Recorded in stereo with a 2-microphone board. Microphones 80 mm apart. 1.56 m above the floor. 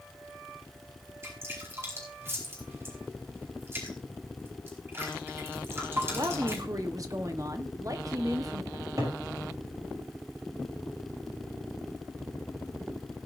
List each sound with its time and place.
1.2 s dripping: 30° right (ahead or behind), 4.5 m
6.1 s a woman speaking: 45° right (ahead or behind), 1.1 m
8.7 s a cupboard door: 45° right (ahead or behind), 6 m